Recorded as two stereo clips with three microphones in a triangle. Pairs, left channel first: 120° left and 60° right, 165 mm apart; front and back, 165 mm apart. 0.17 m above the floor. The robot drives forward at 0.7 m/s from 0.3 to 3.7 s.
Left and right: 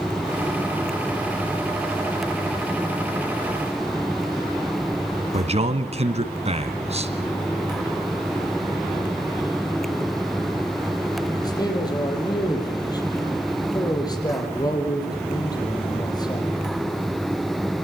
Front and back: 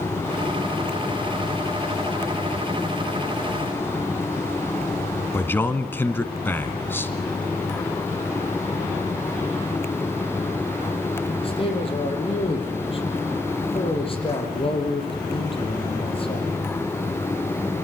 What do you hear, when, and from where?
5.3 s a man speaking: 70° right, 1.9 m
11.4 s a man speaking: 55° left, 5.5 m